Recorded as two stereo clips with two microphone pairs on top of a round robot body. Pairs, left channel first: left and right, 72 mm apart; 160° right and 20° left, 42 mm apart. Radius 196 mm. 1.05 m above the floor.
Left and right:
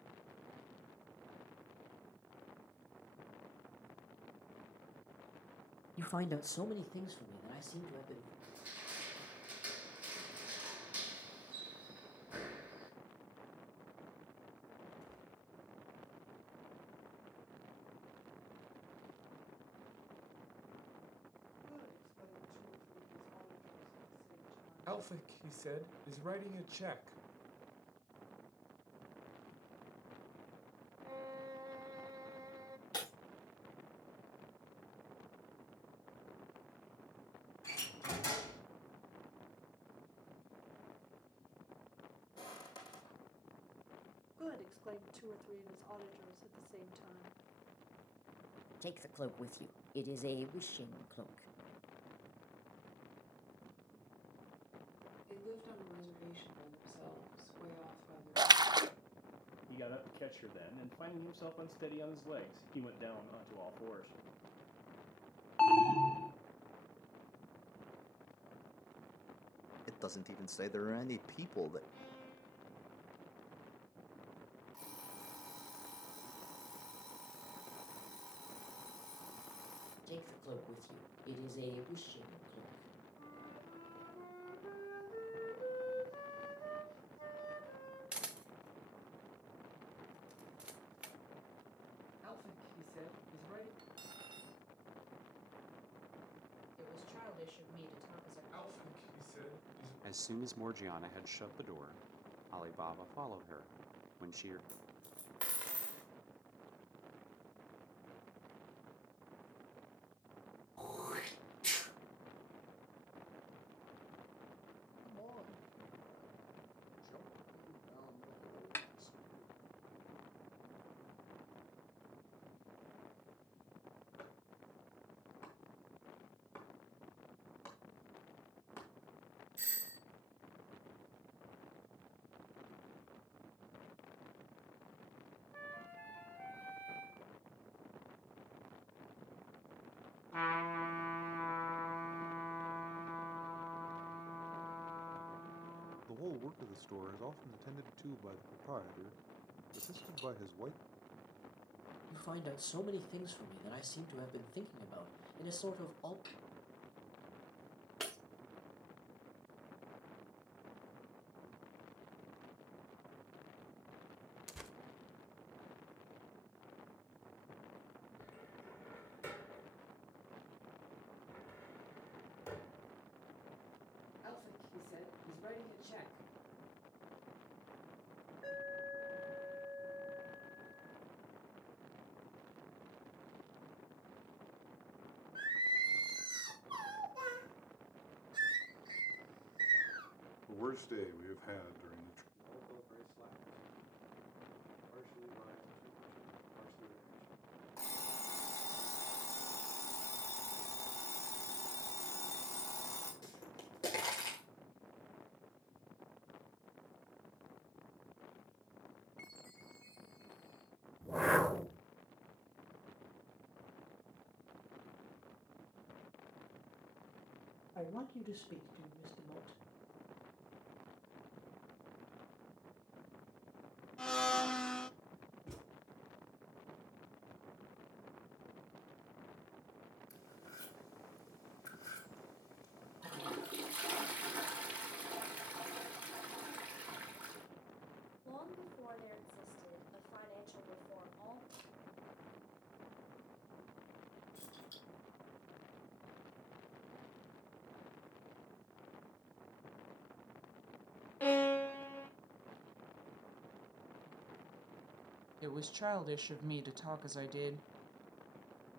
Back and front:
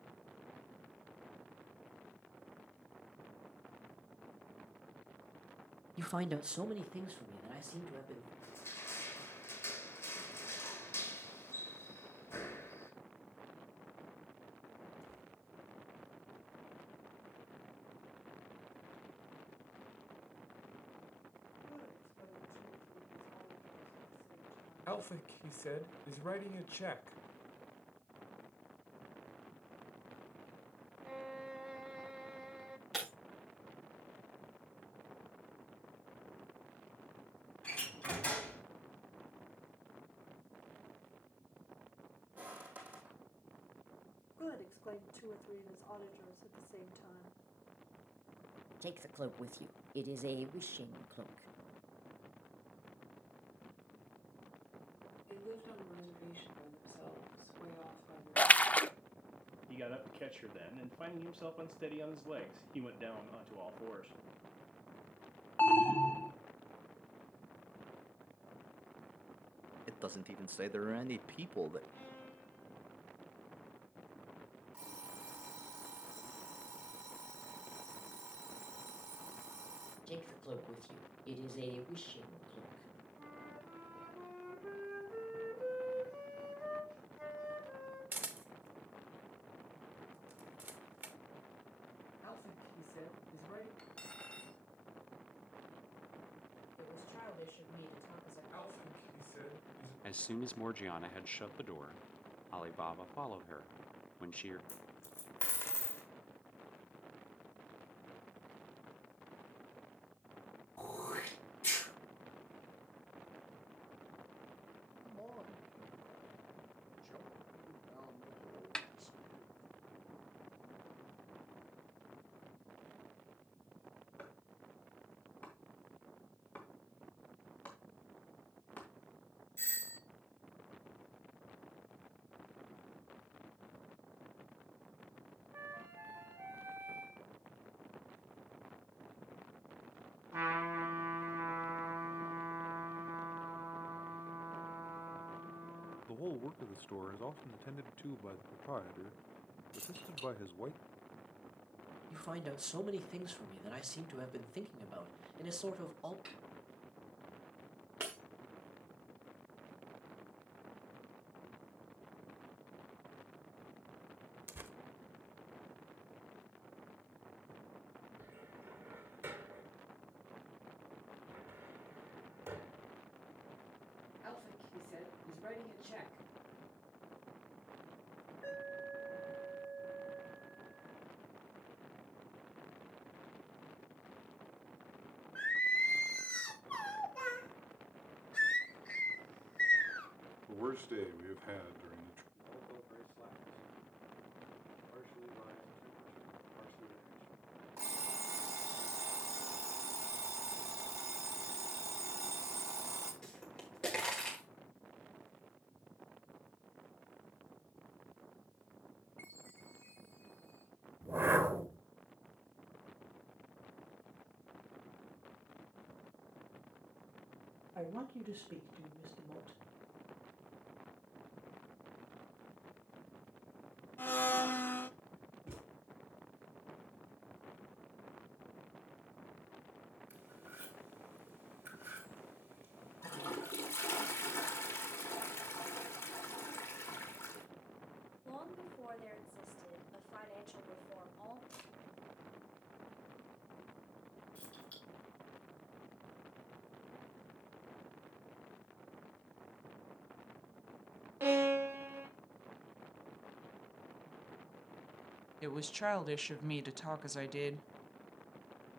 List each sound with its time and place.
6.0 s a man speaking: 115° left, 0.6 m; by 8.3 s 65° left, 2 m
8.4 s crushing: 160° right, 1.8 m
15.0 s tearing paper: 5° right, 0.6 m
21.7 s a woman speaking: 175° right, 4 m
24.9 s a man speaking: 140° right, 1.0 m
31.0 s a violin: 50° right, 0.6 m
32.9 s breaking glass: 110° left, 5.5 m
37.6 s a door slam: 135° left, 7 m
42.4 s footsteps: 70° left, 3.5 m
44.4 s a woman speaking: 175° right, 1.8 m
48.8 s a man speaking: 35° left, 0.7 m
55.3 s a woman speaking: 155° left, 6.5 m
58.4 s a splash: 105° right, 0.5 m
59.7 s a man speaking: 85° left, 1.0 m
65.6 s an alarm: 165° left, 0.7 m
69.9 s a man speaking: 60° left, 0.6 m
71.9 s a violin: 165° left, 6 m
74.7 s an alarm clock: 10° right, 0.8 m
80.1 s a man speaking: 135° left, 2.5 m
83.2 s a flute: 105° left, 4.5 m
88.1 s a camera shutter: 15° right, 0.6 m
92.2 s a man speaking: 165° right, 4.5 m
93.8 s cutlery clinking: 95° right, 0.6 m
96.8 s a woman speaking: 175° right, 4 m
98.5 s a man speaking: 170° left, 5.5 m
100.0 s a man speaking: 110° right, 0.6 m
104.7 s a dropped coin: 165° right, 1.6 m
110.8 s throat clearing: 175° left, 1.1 m
115.0 s a man speaking: 110° left, 1.7 m
118.8 s a snare drum: 135° left, 1.0 m
124.2 s chopping: 150° left, 2.0 m
129.6 s a doorbell: 155° right, 1.7 m
135.5 s a flute: 25° left, 2.5 m
140.3 s a trumpet: 20° left, 1.7 m
146.1 s a man speaking: 120° right, 0.5 m
149.7 s keys jangling: 110° left, 6 m
152.1 s a man speaking: 95° left, 1.6 m
156.2 s a snare drum: 90° left, 6 m
158.0 s breaking glass: 5° right, 0.8 m
164.5 s tearing paper: 5° right, 1.0 m
168.2 s a cupboard door: 40° left, 2.5 m
174.2 s a man speaking: 130° left, 4 m
178.4 s an alarm: 175° left, 3.5 m
185.3 s singing: 105° right, 0.7 m
190.5 s a man speaking: 45° left, 1.3 m
192.3 s a man speaking: 145° left, 7 m
197.8 s an alarm clock: 35° left, 0.9 m
203.2 s a pop: 130° left, 1.2 m
209.2 s a chime: 170° left, 5 m
211.0 s a whoosh: straight ahead, 1.2 m
217.8 s a man speaking: 60° left, 2 m
224.0 s a blender: 165° left, 0.5 m
225.5 s a thud: straight ahead, 0.8 m
230.1 s cutlery clinking: 55° left, 3 m
233.0 s a toilet flushing: 160° right, 1.3 m
238.2 s a woman speaking: 115° left, 3 m
241.5 s a crack: 110° right, 0.7 m
244.3 s keys jangling: 145° left, 4.5 m
251.2 s a violin: 30° left, 1.1 m
255.4 s a woman speaking: 75° right, 0.7 m